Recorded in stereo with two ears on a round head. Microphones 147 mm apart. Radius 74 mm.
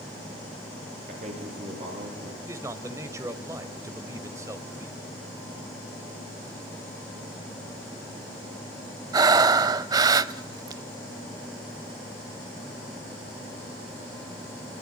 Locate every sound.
1.1 s a man speaking: 45° right (ahead or behind), 8 m
2.4 s a man speaking: 20° right (ahead or behind), 1.7 m
9.1 s breathing: 25° right (ahead or behind), 0.6 m